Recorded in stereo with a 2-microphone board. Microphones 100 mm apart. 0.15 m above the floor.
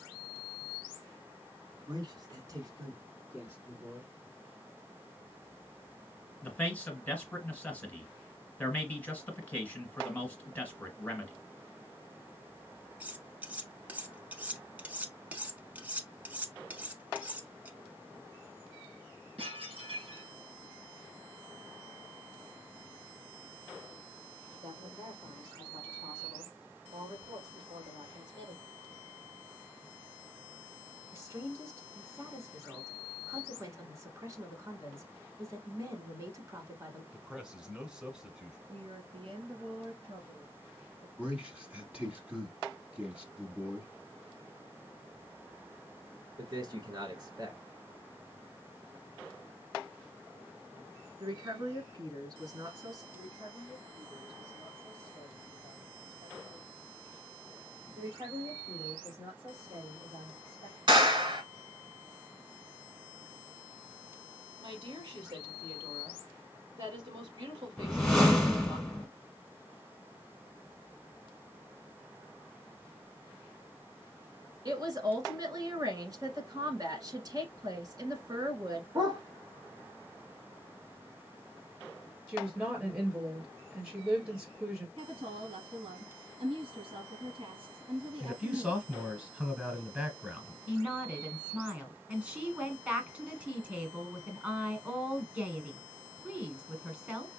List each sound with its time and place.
1.9 s a man speaking: 40° right (ahead or behind), 2 m; by 4.1 s 5° right (ahead or behind), 2 m
6.4 s a man speaking: 20° left (ahead or behind), 1.7 m
13.0 s cutlery clinking: 15° right (ahead or behind), 0.8 m
19.4 s dishes clattering: 70° right (ahead or behind), 3 m
24.5 s a woman speaking: 45° right (ahead or behind), 4 m
31.1 s a woman speaking: 30° right (ahead or behind), 1.5 m
37.1 s a man speaking: 10° right (ahead or behind), 1.2 m
38.7 s a woman speaking: 65° right (ahead or behind), 2.5 m
41.2 s a man speaking: 10° right (ahead or behind), 1.2 m
46.4 s a man speaking: 45° right (ahead or behind), 1.5 m
51.2 s a woman speaking: 40° right (ahead or behind), 1.9 m
53.1 s a woman speaking: 60° right (ahead or behind), 4 m
58.0 s a woman speaking: 45° right (ahead or behind), 3 m
60.9 s a clap: 50° right (ahead or behind), 1.9 m
64.6 s a woman speaking: 45° right (ahead or behind), 4 m
67.8 s a whoosh: centre (ahead or behind), 1.7 m
74.7 s a woman speaking: 40° right (ahead or behind), 1.8 m
79.0 s a dog barking: 45° right (ahead or behind), 1.2 m
82.3 s a woman speaking: 20° right (ahead or behind), 1.8 m
85.0 s a woman speaking: 60° right (ahead or behind), 3 m
88.2 s a man speaking: 5° right (ahead or behind), 1.3 m
90.7 s a woman speaking: 15° right (ahead or behind), 1.4 m